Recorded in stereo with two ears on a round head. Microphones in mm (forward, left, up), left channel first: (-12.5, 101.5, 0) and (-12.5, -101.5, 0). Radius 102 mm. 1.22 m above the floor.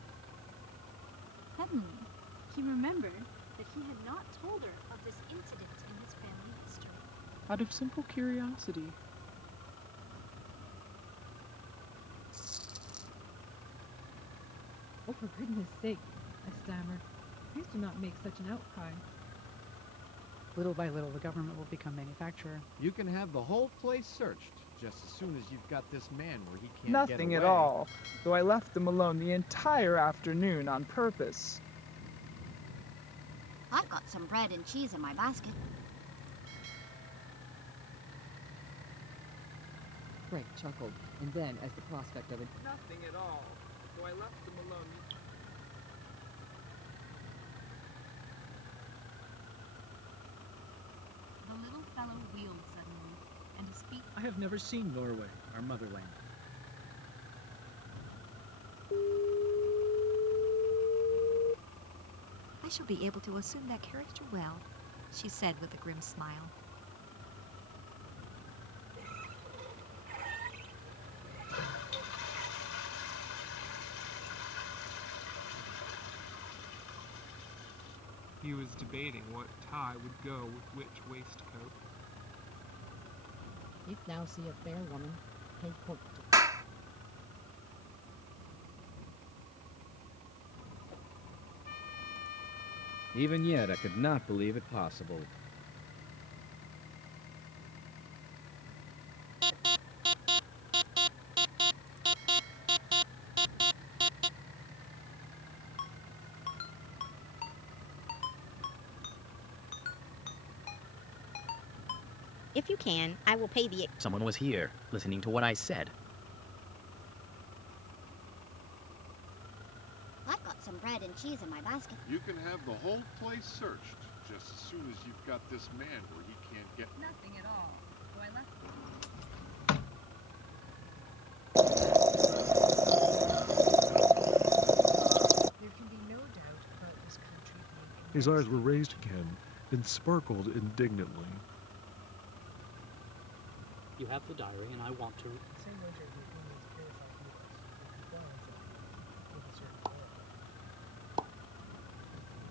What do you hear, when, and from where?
1.6 s a woman speaking: 65° right (ahead or behind); by 7.0 s 85° right
7.5 s a woman speaking: 5° right (ahead or behind)
12.3 s a dropped coin: 5° right (ahead or behind)
15.1 s a woman speaking: 5° left (ahead or behind)
20.6 s a man speaking: 5° right (ahead or behind)
22.8 s a man speaking: 70° left (ahead or behind)
26.9 s a woman speaking: 10° left (ahead or behind)
33.7 s a woman speaking: 75° right (ahead or behind)
40.3 s a woman speaking: 20° right (ahead or behind)
42.6 s a woman speaking: 55° left (ahead or behind)
45.1 s dripping: 85° right
51.4 s a woman speaking: 80° right
54.2 s a man speaking: 50° right (ahead or behind)
58.9 s an alarm: 50° left (ahead or behind)
62.6 s a woman speaking: 70° right (ahead or behind)
69.0 s a squeak: 35° right (ahead or behind)
71.5 s a toilet flushing: 60° left (ahead or behind)
78.4 s a man speaking: 5° right (ahead or behind)
83.9 s a man speaking: 5° right (ahead or behind)
86.3 s a clap: 15° right (ahead or behind)
91.7 s a trumpet: 40° left (ahead or behind)
93.1 s a man speaking: 35° left (ahead or behind)
99.4 s an alarm: 20° right (ahead or behind)
105.8 s a ringtone: 30° left (ahead or behind)
112.5 s a woman speaking: 30° left (ahead or behind)
114.0 s a man speaking: 5° right (ahead or behind)
120.3 s a woman speaking: 30° left (ahead or behind)
122.1 s a man speaking: 65° left (ahead or behind)
127.0 s a woman speaking: 45° right (ahead or behind)
128.6 s a sliding door: 80° left
131.6 s boiling: 10° right (ahead or behind)
135.6 s a woman speaking: 60° right (ahead or behind)
138.1 s a man speaking: 50° left (ahead or behind)
144.0 s a man speaking: 25° right (ahead or behind)
145.5 s a man speaking: 55° right (ahead or behind)
149.8 s a pop: 20° right (ahead or behind)